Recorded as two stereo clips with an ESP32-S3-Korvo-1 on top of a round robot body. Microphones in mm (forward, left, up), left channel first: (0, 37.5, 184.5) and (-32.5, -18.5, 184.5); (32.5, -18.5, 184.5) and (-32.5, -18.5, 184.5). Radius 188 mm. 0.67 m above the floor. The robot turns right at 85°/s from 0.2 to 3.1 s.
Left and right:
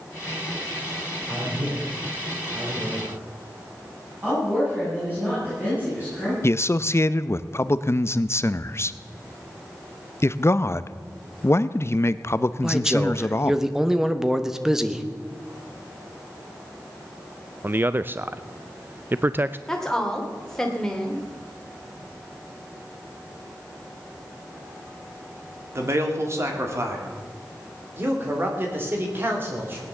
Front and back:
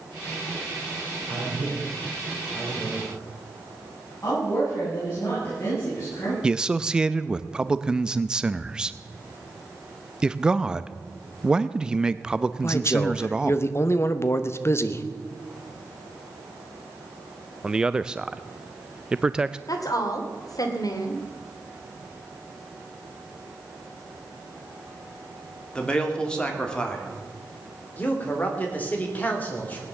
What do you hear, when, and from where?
1.3 s a man speaking: 160° left, 5 m; by 3.1 s 45° right, 5 m
4.2 s a woman speaking: 55° right, 9.5 m
6.4 s a man speaking: 105° left, 0.8 m
12.6 s a man speaking: 40° right, 1.2 m
17.6 s a man speaking: 115° right, 0.7 m
19.7 s a woman speaking: 20° right, 2.5 m
25.8 s a man speaking: 75° right, 2.5 m
28.0 s a man speaking: 65° right, 3.5 m